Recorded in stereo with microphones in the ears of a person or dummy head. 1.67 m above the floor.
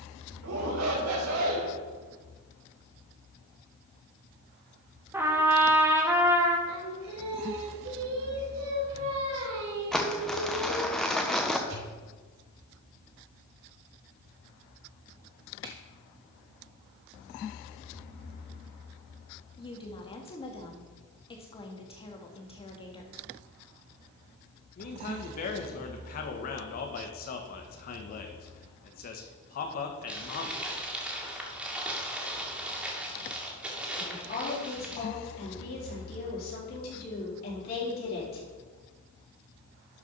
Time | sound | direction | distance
0.4 | a shout | 85° right | 2.5 m
5.1 | a trumpet | 5° right (ahead or behind) | 0.9 m
6.7 | singing | 70° right (ahead or behind) | 4 m
9.9 | crumpling | 10° left (ahead or behind) | 1.0 m
11.7 | a pop | 70° right (ahead or behind) | 3 m
15.6 | a finger snap | 30° right (ahead or behind) | 2.0 m
19.6 | a woman speaking | 25° left (ahead or behind) | 1.5 m
24.8 | a man speaking | 45° left (ahead or behind) | 1.5 m
30.1 | crumpling | 5° right (ahead or behind) | 2 m
34.0 | a woman speaking | 60° left (ahead or behind) | 4 m